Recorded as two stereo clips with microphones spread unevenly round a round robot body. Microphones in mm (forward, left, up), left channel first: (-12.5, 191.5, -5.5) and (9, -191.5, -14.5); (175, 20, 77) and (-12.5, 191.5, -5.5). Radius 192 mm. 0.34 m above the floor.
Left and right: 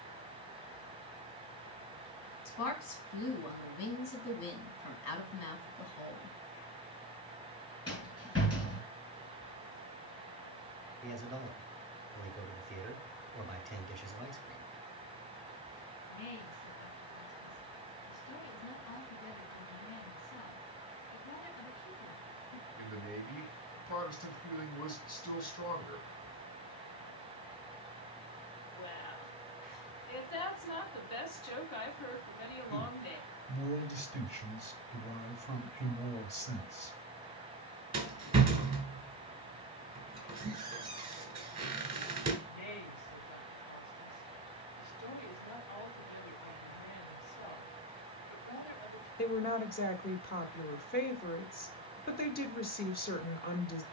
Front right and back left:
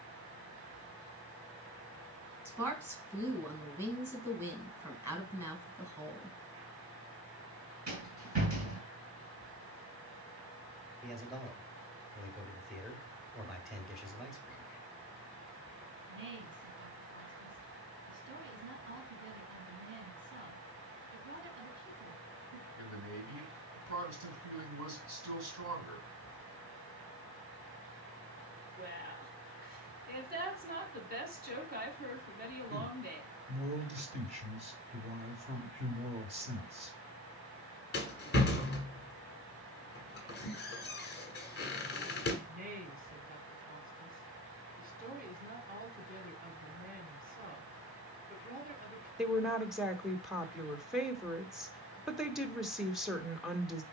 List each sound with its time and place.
2.5 s a woman speaking: 65° left, 3.5 m
7.9 s a rattle: 170° left, 2.5 m
11.0 s a man speaking: 175° right, 1.6 m
16.1 s a woman speaking: 105° left, 5 m
22.8 s a man speaking: 160° left, 2.5 m
28.8 s a woman speaking: 95° left, 3 m
32.7 s a man speaking: 160° left, 1.4 m
37.9 s a rattle: 40° right, 1.5 m
42.5 s a woman speaking: 95° left, 3 m
49.2 s a woman speaking: 110° left, 1.1 m